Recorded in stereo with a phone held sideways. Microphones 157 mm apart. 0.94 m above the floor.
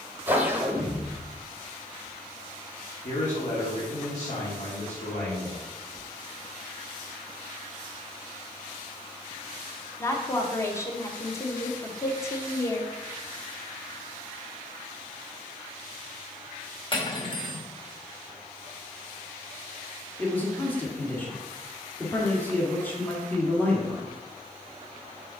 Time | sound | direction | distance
0.3 | a whoosh | 15° right (ahead or behind) | 1.3 m
3.0 | a man speaking | 50° left (ahead or behind) | 2.5 m
10.0 | a woman speaking | 20° left (ahead or behind) | 1.1 m
16.9 | cutlery clinking | 35° left (ahead or behind) | 1.5 m
20.2 | a man speaking | 10° left (ahead or behind) | 1.8 m